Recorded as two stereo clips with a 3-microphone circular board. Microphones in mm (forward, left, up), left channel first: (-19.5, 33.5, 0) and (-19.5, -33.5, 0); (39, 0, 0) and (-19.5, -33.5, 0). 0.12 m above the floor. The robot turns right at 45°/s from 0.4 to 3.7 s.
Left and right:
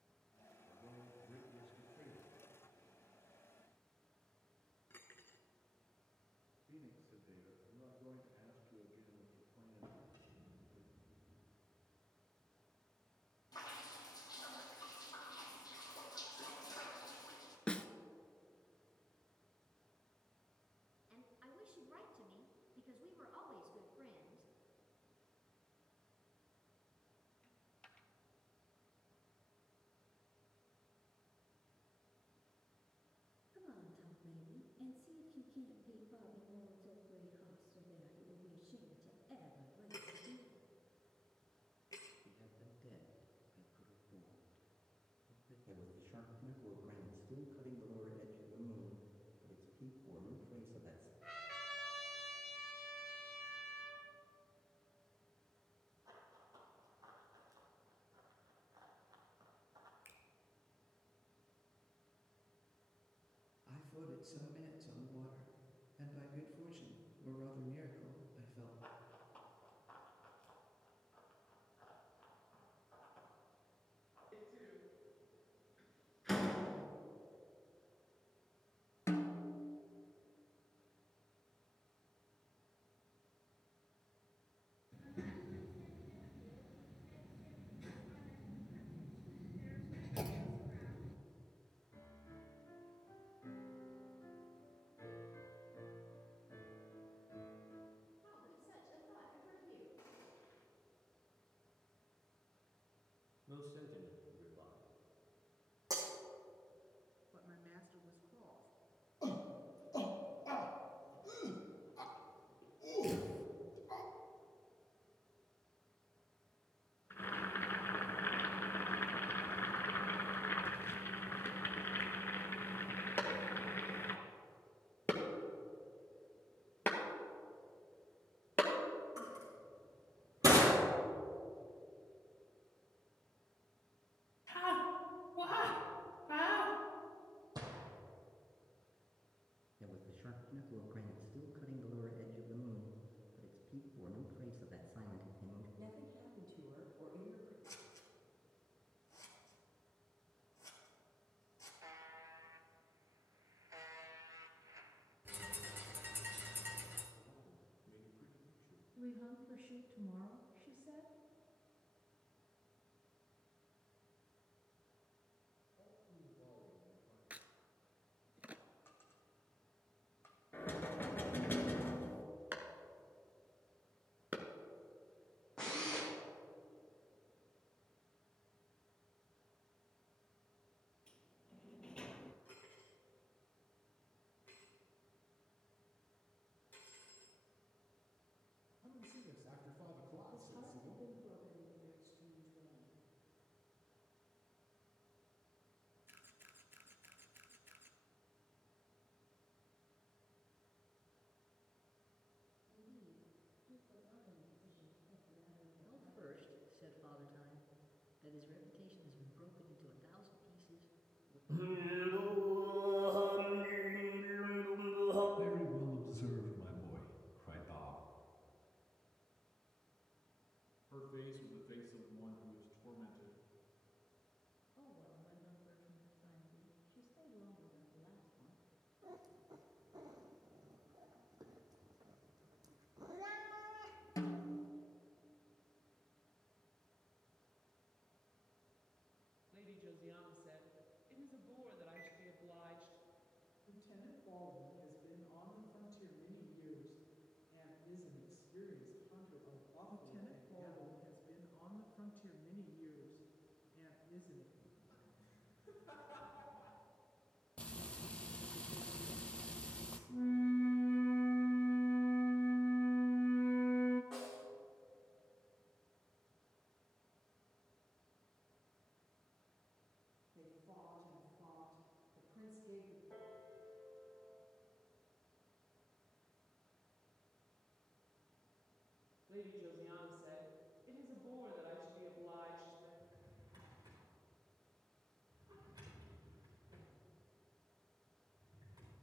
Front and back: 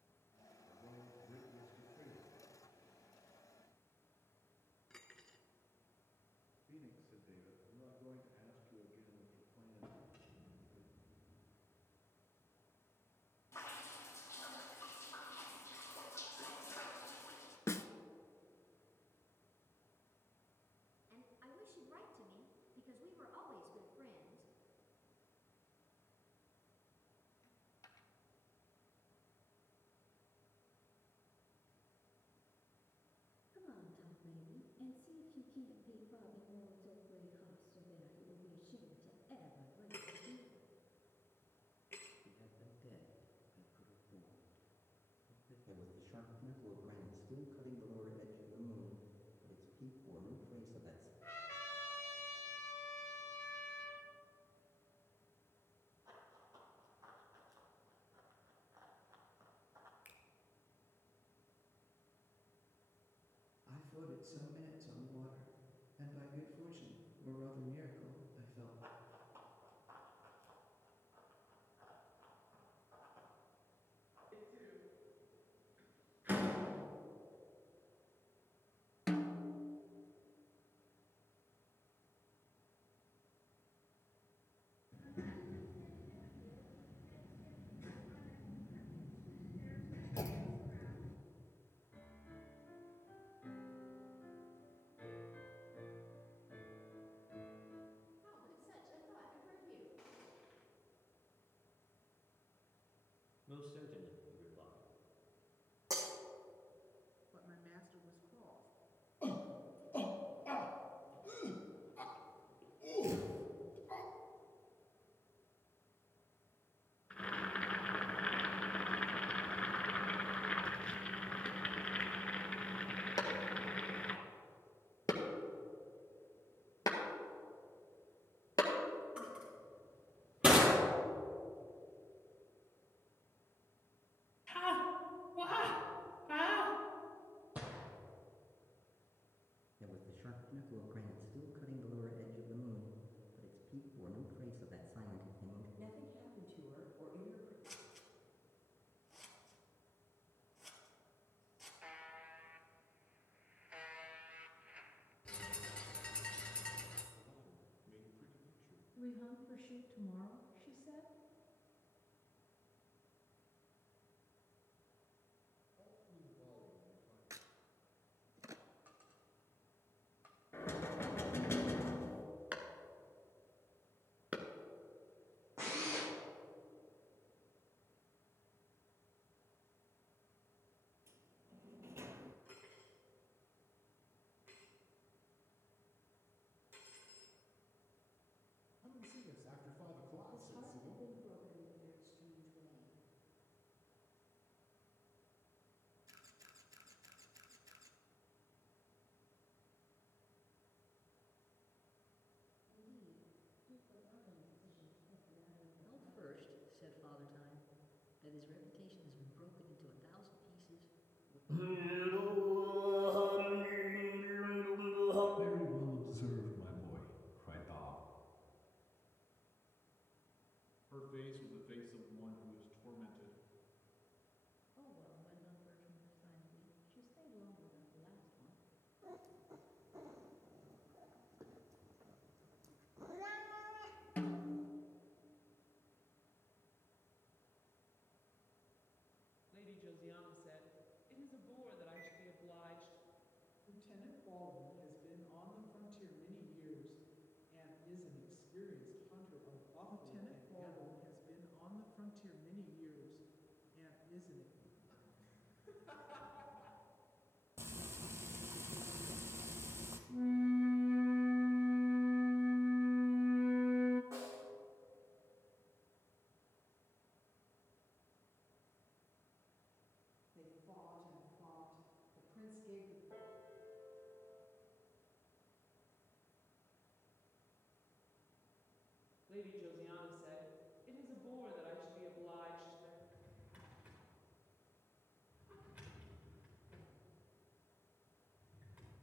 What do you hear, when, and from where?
0.6 s a man speaking: 20° right, 3 m; by 2.4 s 60° left, 3 m
4.9 s cutlery clinking: 110° left, 0.8 m
6.7 s a man speaking: 110° right, 1.8 m
9.8 s a drawer: 95° right, 2.5 m
13.5 s dripping: 75° left, 1.8 m
17.7 s a snare drum: 20° left, 0.6 m
21.1 s a woman speaking: 150° right, 1.4 m
27.4 s a dropped coin: 15° left, 0.8 m
33.5 s a woman speaking: 5° right, 1.6 m
39.9 s cutlery clinking: 80° left, 1.5 m
42.2 s a man speaking: 25° left, 1.9 m
45.7 s a man speaking: 140° right, 2.5 m
51.2 s a trumpet: straight ahead, 2 m
56.0 s running footsteps: 120° right, 4.5 m; by 60.0 s 105° right, 2.5 m
60.0 s a finger snap: 105° right, 1.1 m
63.7 s a man speaking: 175° right, 2 m
68.8 s running footsteps: 160° left, 2 m; by 74.2 s 170° left, 6 m
74.3 s a door slam: 175° left, 1.2 m
79.1 s a snare drum: 115° left, 1.1 m
84.9 s a child speaking: straight ahead, 1.3 m
90.2 s a clunk: 5° right, 0.8 m
91.9 s a piano: 85° left, 0.9 m
98.2 s a woman speaking: 130° left, 5 m
100.0 s a gunshot: 130° left, 4 m
103.5 s a man speaking: 80° right, 3 m
105.9 s breaking glass: 120° right, 2.5 m
107.3 s a woman speaking: 115° right, 1.1 m
109.2 s a shout: 90° left, 2 m
113.0 s a camera shutter: 175° left, 1.2 m
117.1 s boiling: 90° left, 0.8 m
123.2 s a clap: 35° left, 1.6 m
129.2 s crushing: 80° right, 3.5 m
134.5 s a scream: 110° left, 3 m
137.6 s a gunshot: 80° right, 2.5 m
139.8 s a man speaking: 140° right, 1.5 m
145.8 s a woman speaking: 95° right, 3.5 m
147.6 s scissors: 120° left, 2.0 m
151.8 s a buzzer: 80° right, 0.8 m
155.2 s a bird: 40° right, 1.4 m
157.2 s a man speaking: 130° left, 2.5 m
159.0 s a woman speaking: 40° right, 1.3 m
165.8 s a man speaking: 110° left, 3 m
167.3 s a crack: 155° right, 0.5 m
168.8 s a dropped coin: 145° left, 1.4 m
170.5 s knocking: 50° left, 1.0 m
172.5 s a clap: 105° right, 1.1 m
175.6 s a drill: 165° left, 4 m
181.1 s a sliding door: 165° left, 0.5 m
182.4 s cutlery clinking: 155° left, 3 m
188.8 s a man speaking: 100° right, 3.5 m
190.3 s a woman speaking: 110° right, 4 m
196.1 s a camera shutter: 145° right, 0.8 m
202.7 s a woman speaking: 140° right, 3.5 m
205.8 s a man speaking: 40° right, 1.7 m
211.5 s singing: 125° right, 1.5 m
215.4 s a man speaking: 55° left, 2.5 m
220.9 s a man speaking: 105° left, 3.5 m
224.8 s a woman speaking: 105° left, 2 m
229.0 s a cat meowing: 105° right, 1.0 m
234.2 s a snare drum: 95° left, 1.3 m
239.5 s a woman speaking: 25° right, 2.5 m
242.0 s a microwave: 155° right, 2 m
243.7 s a woman speaking: 105° left, 2.5 m
249.9 s a woman speaking: 110° left, 1.2 m
254.6 s laughter: 110° left, 2.5 m
257.6 s frying: 160° left, 0.9 m
260.1 s a flute: 150° left, 1.0 m
264.1 s a snare drum: 170° left, 3 m
270.4 s a woman speaking: 95° right, 4 m
273.1 s a piano: 165° left, 4.5 m
279.3 s a woman speaking: 85° right, 2.0 m
283.0 s a drawer: 85° right, 4 m